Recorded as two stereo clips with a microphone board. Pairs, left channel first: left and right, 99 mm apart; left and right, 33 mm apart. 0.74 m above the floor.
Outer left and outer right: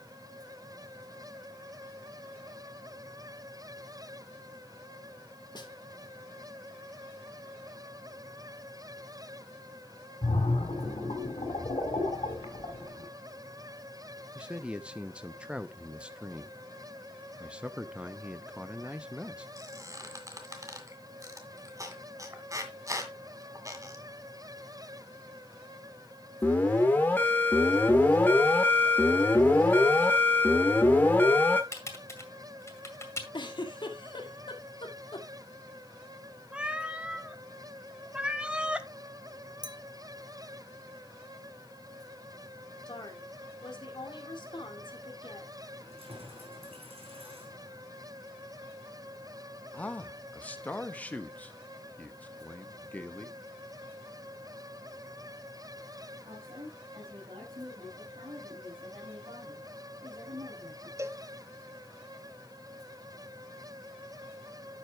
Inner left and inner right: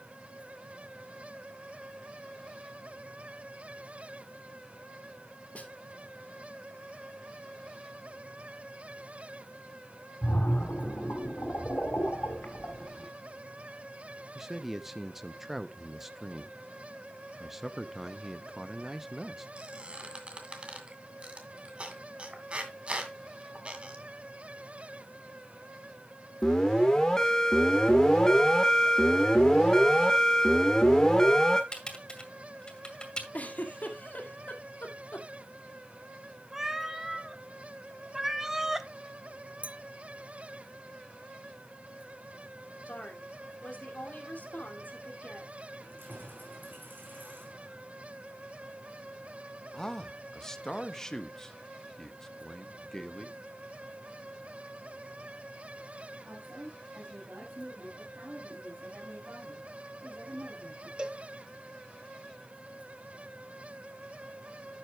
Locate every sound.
5.5 s a snare drum: 45° left (ahead or behind), 2.0 m
10.2 s a splash: 75° left (ahead or behind), 5 m
14.3 s a man speaking: 10° right (ahead or behind), 0.7 m
19.6 s a squeak: 35° right (ahead or behind), 2.0 m
26.4 s an alarm: 20° left (ahead or behind), 1.5 m
31.7 s typing on a keyboard: 30° left (ahead or behind), 2 m
33.3 s a giggle: 55° left (ahead or behind), 1.8 m
36.5 s a cat meowing: 10° right (ahead or behind), 0.7 m
39.6 s a clink: 50° right (ahead or behind), 0.6 m
42.9 s a woman speaking: 50° left (ahead or behind), 2 m
45.8 s keys jangling: 80° right, 5 m
49.7 s a man speaking: 15° left (ahead or behind), 0.9 m
56.2 s a woman speaking: 80° right, 5 m
61.0 s a cowbell: 30° right (ahead or behind), 0.6 m